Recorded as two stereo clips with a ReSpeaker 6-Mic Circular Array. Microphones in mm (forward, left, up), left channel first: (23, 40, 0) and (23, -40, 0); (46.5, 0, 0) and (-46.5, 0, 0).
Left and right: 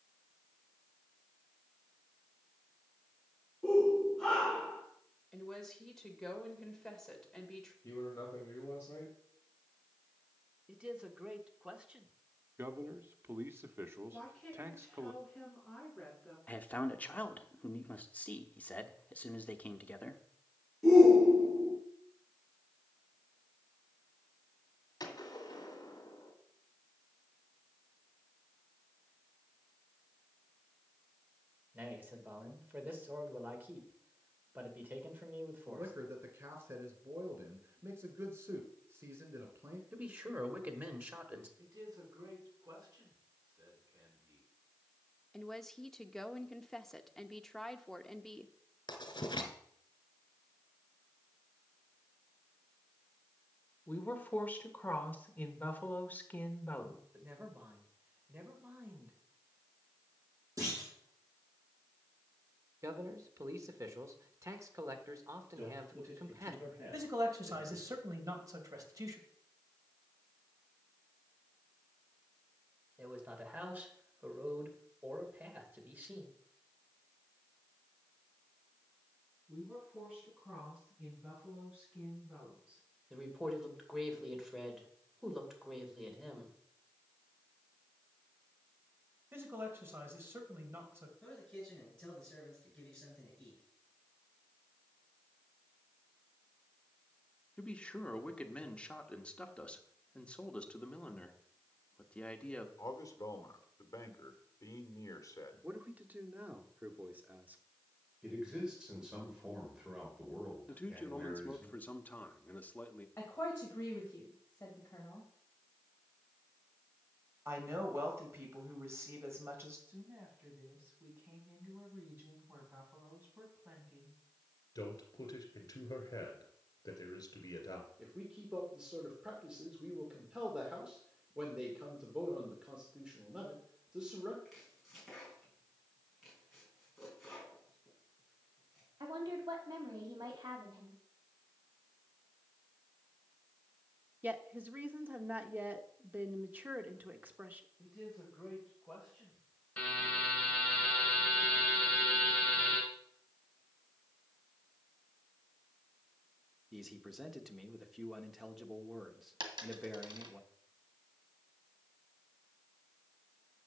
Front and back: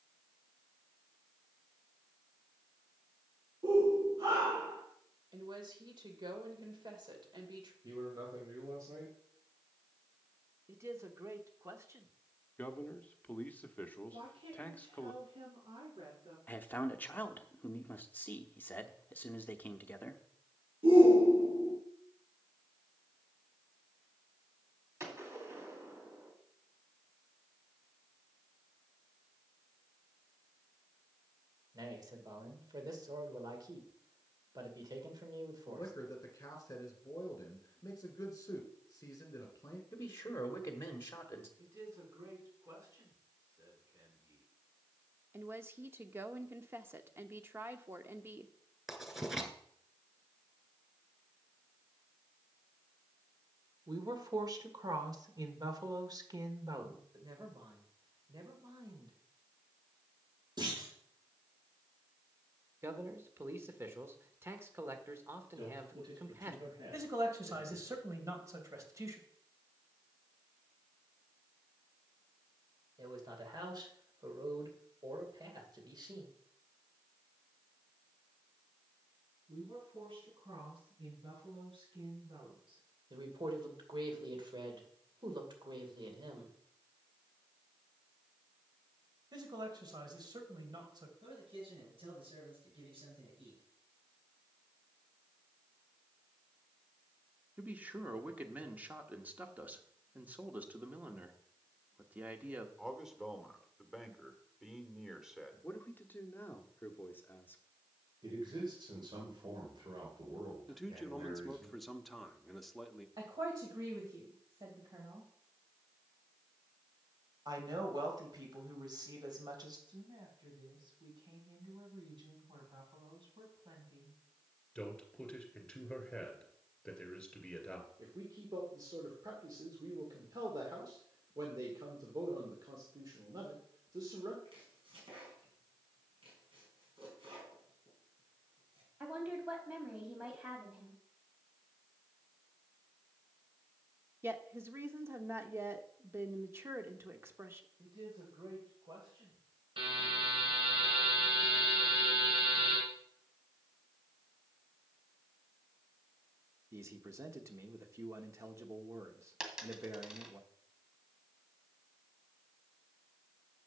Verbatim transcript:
And was he to go and confess it and be tr- You learned nothing new last night? It is a great question. Governors, police officials, Why can't tax you tell him I read them? I have found a child whom you must see, he said, as soon as they came together. Nay, said Balin, for this sword will I keep, but it be taken from me with force. The liquor that the calf's head is boiled in makes a good soup, seasoned in a plain... To be sure, wicked men shot and... It is a great question, said Candide. And was he to go and confess it, and be tried for it, and be... We were forced to cross in buffalo skin boat. But never mind, never mind. Governors, police officials, tax collectors often yeah, have compassion. Physical exercise is certainly not such restitution. There was not a house, a road, or a path to be seen. We were forced to cross in buffalo skin boats. The reporter looked gravely at Fred, who looked gravely at him. Physical exercise is certainly not so... Go to the kitchen and tell the servants to give you something to eat. To be sure, wicked men shot and stuffed us, and sold us to the milliner. But the idea of... August Belmont, the banker, being near, said... What are we to do now? Her voice asked. It exists in some form throughout the world. The two gentlemen smoked for some time in a slightly... I quite agree with you, said the colonel. I know wealthy people who receive as much as... Soon after this, we came into a region where buffaloes were plenty. Don't put it into her head that there is to be a doubt. If we keep up this sort of practices, we will compel the House, when they come to vote on the constitutional amendment, to surrender... I wondered what memory he might have in him. Yet his reasons have not yet been matured into expression. It is a great question. These he presented to me with a few unintelligible words, in a bearing what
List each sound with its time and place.
3.6 s a shout: 170° left, 1.7 m
5.3 s a woman speaking: 175° left, 2.5 m
7.8 s a man speaking: 150° left, 2 m
10.7 s a man speaking: 155° right, 1.1 m
12.6 s a man speaking: 60° right, 0.8 m
14.1 s a woman speaking: 175° left, 5.5 m
16.5 s a man speaking: 45° left, 0.8 m
20.8 s a shout: 175° left, 6.5 m
25.0 s a gunshot: 120° left, 2 m
31.7 s a man speaking: 150° right, 1.8 m
35.7 s a man speaking: 50° right, 1.8 m
39.9 s a man speaking: 45° right, 1.2 m
41.6 s a man speaking: 130° right, 4.5 m
45.3 s a woman speaking: 170° left, 0.7 m
48.9 s writing: 95° left, 1.6 m
53.9 s a woman speaking: 150° left, 1.5 m
57.1 s a woman speaking: 150° right, 2.5 m
60.6 s a clunk: 140° right, 7 m
62.8 s a man speaking: 125° right, 1.2 m
65.5 s a man speaking: 140° right, 7 m
66.9 s a man speaking: 130° right, 2 m
73.0 s a man speaking: 155° right, 2.5 m
79.5 s a woman speaking: 170° right, 6 m
83.1 s a woman speaking: 175° right, 2.5 m
89.3 s a man speaking: 145° right, 2 m
91.2 s a man speaking: 170° left, 7 m
97.6 s a man speaking: 140° left, 1.0 m
102.8 s a man speaking: 100° left, 1.5 m
105.6 s a man speaking: 45° right, 0.9 m
108.2 s a man speaking: 165° right, 2.5 m
110.7 s a man speaking: 90° left, 0.7 m
113.2 s a woman speaking: 150° left, 2 m
117.5 s a woman speaking: 145° right, 2.5 m
119.9 s a woman speaking: 155° right, 4 m
124.8 s a man speaking: 80° left, 2 m
128.0 s a man speaking: 165° right, 1.6 m
134.4 s chopping: straight behind, 5 m
139.0 s a woman speaking: 105° right, 3.5 m
144.2 s a woman speaking: 140° right, 0.9 m
147.8 s a man speaking: straight behind, 2.5 m
149.8 s a buzzer: 165° left, 5.5 m
156.7 s a man speaking: 175° right, 1.0 m
159.4 s a dropped coin: 95° right, 1.6 m